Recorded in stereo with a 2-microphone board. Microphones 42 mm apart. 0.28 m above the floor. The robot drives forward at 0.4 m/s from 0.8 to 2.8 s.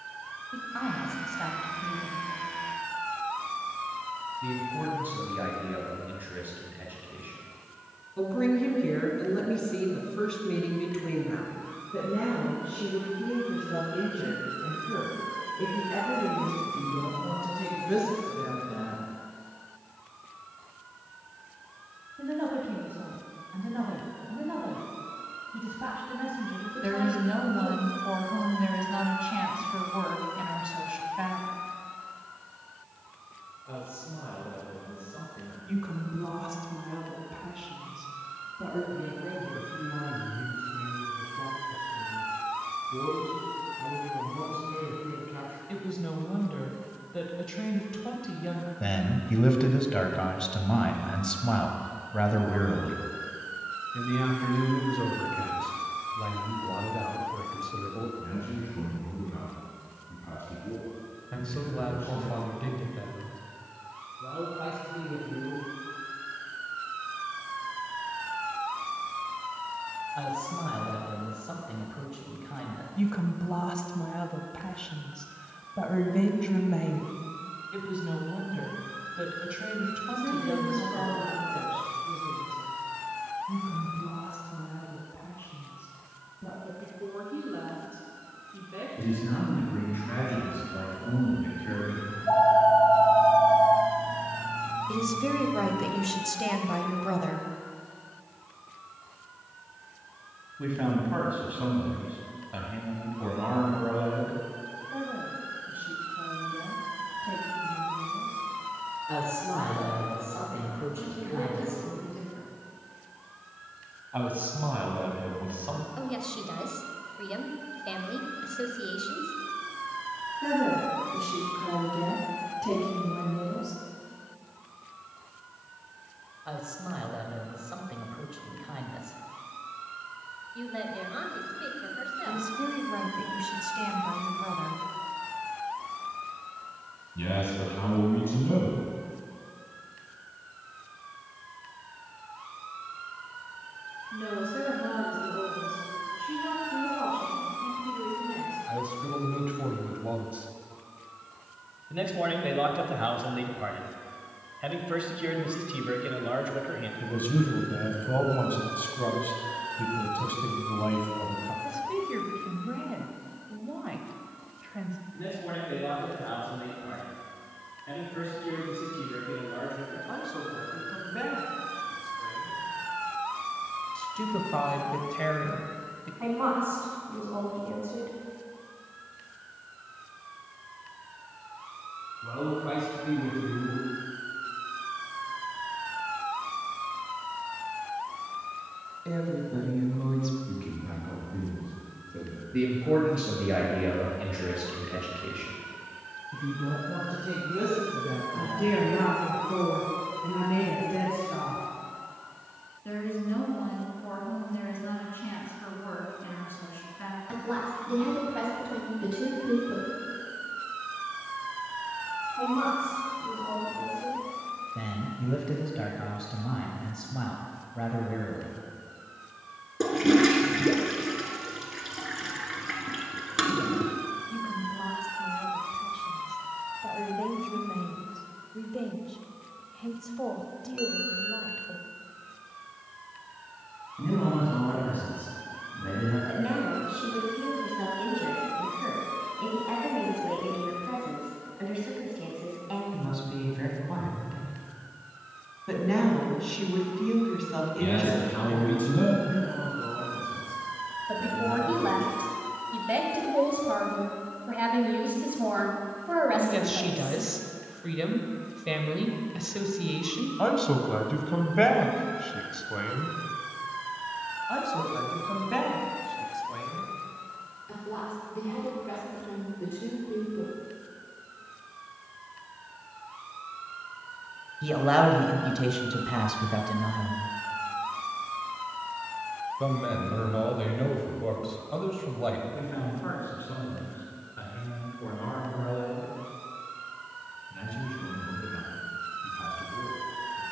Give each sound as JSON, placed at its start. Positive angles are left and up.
{"t": 0.5, "sound": "a woman speaking", "side_deg": 10, "distance_m": 1.6}
{"t": 4.4, "sound": "a man speaking", "side_deg": -45, "distance_m": 2.0}
{"t": 8.2, "sound": "a woman speaking", "side_deg": 15, "distance_m": 2.0}
{"t": 11.9, "sound": "a woman speaking", "side_deg": 35, "distance_m": 3.5}
{"t": 16.7, "sound": "a woman speaking", "side_deg": -15, "distance_m": 3.5}
{"t": 22.2, "sound": "a woman speaking", "side_deg": -50, "distance_m": 1.3}
{"t": 26.8, "sound": "a woman speaking", "side_deg": -25, "distance_m": 1.4}
{"t": 33.7, "sound": "a man speaking", "side_deg": 50, "distance_m": 4.0}
{"t": 35.7, "sound": "a woman speaking", "side_deg": -15, "distance_m": 2.5}
{"t": 38.9, "sound": "a man speaking", "side_deg": -55, "distance_m": 2.5}
{"t": 45.7, "sound": "a woman speaking", "side_deg": 15, "distance_m": 1.4}
{"t": 48.8, "sound": "a man speaking", "side_deg": 20, "distance_m": 1.1}
{"t": 53.9, "sound": "a man speaking", "side_deg": 10, "distance_m": 1.4}
{"t": 58.2, "sound": "a man speaking", "side_deg": 60, "distance_m": 1.9}
{"t": 61.3, "sound": "a man speaking", "side_deg": 20, "distance_m": 1.6}
{"t": 64.2, "sound": "a man speaking", "side_deg": -75, "distance_m": 3.5}
{"t": 70.2, "sound": "a man speaking", "side_deg": 0, "distance_m": 1.4}
{"t": 73.0, "sound": "a woman speaking", "side_deg": 20, "distance_m": 1.1}
{"t": 77.7, "sound": "a woman speaking", "side_deg": -30, "distance_m": 1.7}
{"t": 80.2, "sound": "a woman speaking", "side_deg": 20, "distance_m": 3.0}
{"t": 83.5, "sound": "a woman speaking", "side_deg": 70, "distance_m": 2.5}
{"t": 86.6, "sound": "a woman speaking", "side_deg": -65, "distance_m": 3.0}
{"t": 89.0, "sound": "a man speaking", "side_deg": 45, "distance_m": 4.5}
{"t": 92.1, "sound": "a phone ringing", "side_deg": 50, "distance_m": 1.0}
{"t": 94.9, "sound": "a woman speaking", "side_deg": 5, "distance_m": 1.0}
{"t": 100.6, "sound": "a man speaking", "side_deg": -35, "distance_m": 1.9}
{"t": 104.9, "sound": "a woman speaking", "side_deg": -45, "distance_m": 1.5}
{"t": 109.1, "sound": "a man speaking", "side_deg": -75, "distance_m": 4.5}
{"t": 111.0, "sound": "a woman speaking", "side_deg": 35, "distance_m": 4.0}
{"t": 114.1, "sound": "a man speaking", "side_deg": -45, "distance_m": 1.8}
{"t": 116.0, "sound": "a woman speaking", "side_deg": 15, "distance_m": 0.9}
{"t": 120.4, "sound": "a woman speaking", "side_deg": 5, "distance_m": 3.5}
{"t": 126.5, "sound": "a man speaking", "side_deg": -15, "distance_m": 1.3}
{"t": 130.6, "sound": "a woman speaking", "side_deg": -5, "distance_m": 1.3}
{"t": 132.2, "sound": "a woman speaking", "side_deg": -15, "distance_m": 1.3}
{"t": 137.2, "sound": "a man speaking", "side_deg": 60, "distance_m": 3.0}
{"t": 144.1, "sound": "a woman speaking", "side_deg": -60, "distance_m": 3.5}
{"t": 148.7, "sound": "a man speaking", "side_deg": -35, "distance_m": 1.3}
{"t": 151.9, "sound": "a man speaking", "side_deg": -30, "distance_m": 1.2}
{"t": 157.0, "sound": "a man speaking", "side_deg": 45, "distance_m": 1.3}
{"t": 161.6, "sound": "a woman speaking", "side_deg": -20, "distance_m": 0.9}
{"t": 165.1, "sound": "a man speaking", "side_deg": 45, "distance_m": 4.0}
{"t": 170.1, "sound": "a man speaking", "side_deg": -10, "distance_m": 2.0}
{"t": 173.9, "sound": "a woman speaking", "side_deg": 25, "distance_m": 1.2}
{"t": 176.2, "sound": "a woman speaking", "side_deg": -60, "distance_m": 3.0}
{"t": 182.2, "sound": "a man speaking", "side_deg": 10, "distance_m": 3.5}
{"t": 189.1, "sound": "a woman speaking", "side_deg": -20, "distance_m": 2.0}
{"t": 190.5, "sound": "a man speaking", "side_deg": -30, "distance_m": 4.0}
{"t": 192.5, "sound": "a man speaking", "side_deg": -40, "distance_m": 3.5}
{"t": 196.3, "sound": "a woman speaking", "side_deg": -45, "distance_m": 2.5}
{"t": 198.3, "sound": "a woman speaking", "side_deg": 35, "distance_m": 2.5}
{"t": 202.8, "sound": "a woman speaking", "side_deg": 50, "distance_m": 2.5}
{"t": 207.3, "sound": "a woman speaking", "side_deg": -25, "distance_m": 1.7}
{"t": 212.4, "sound": "a woman speaking", "side_deg": 30, "distance_m": 2.5}
{"t": 214.8, "sound": "a man speaking", "side_deg": 15, "distance_m": 1.2}
{"t": 219.8, "sound": "a toilet flushing", "side_deg": -10, "distance_m": 1.1}
{"t": 224.3, "sound": "a woman speaking", "side_deg": 10, "distance_m": 0.9}
{"t": 230.8, "sound": "a bell", "side_deg": -20, "distance_m": 1.1}
{"t": 234.0, "sound": "a man speaking", "side_deg": 45, "distance_m": 2.5}
{"t": 236.3, "sound": "a woman speaking", "side_deg": -25, "distance_m": 2.5}
{"t": 242.9, "sound": "a man speaking", "side_deg": -10, "distance_m": 2.5}
{"t": 245.7, "sound": "a woman speaking", "side_deg": 5, "distance_m": 2.0}
{"t": 247.8, "sound": "a man speaking", "side_deg": 35, "distance_m": 3.0}
{"t": 249.2, "sound": "a man speaking", "side_deg": -50, "distance_m": 3.5}
{"t": 251.1, "sound": "a woman speaking", "side_deg": -40, "distance_m": 1.5}
{"t": 256.3, "sound": "a woman speaking", "side_deg": -10, "distance_m": 1.0}
{"t": 260.4, "sound": "a man speaking", "side_deg": 15, "distance_m": 1.1}
{"t": 264.5, "sound": "a man speaking", "side_deg": 5, "distance_m": 1.7}
{"t": 267.7, "sound": "a woman speaking", "side_deg": 50, "distance_m": 4.5}
{"t": 274.6, "sound": "a man speaking", "side_deg": -10, "distance_m": 0.9}
{"t": 279.6, "sound": "a man speaking", "side_deg": 5, "distance_m": 1.1}
{"t": 282.5, "sound": "a man speaking", "side_deg": 60, "distance_m": 2.5}
{"t": 287.5, "sound": "a man speaking", "side_deg": 25, "distance_m": 2.5}